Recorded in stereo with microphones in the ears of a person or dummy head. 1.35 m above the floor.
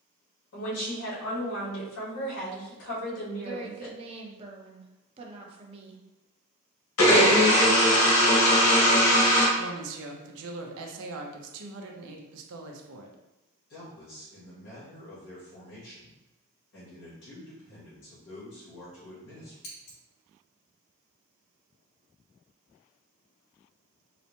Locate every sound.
0.5 s a woman speaking: 65° left (ahead or behind), 1.9 m
3.4 s a woman speaking: 30° right (ahead or behind), 0.7 m
7.0 s a blender: 85° left, 1.1 m
9.6 s a woman speaking: 75° right (ahead or behind), 0.8 m
13.7 s a man speaking: 65° left (ahead or behind), 1.8 m
19.6 s scissors: 55° left (ahead or behind), 1.9 m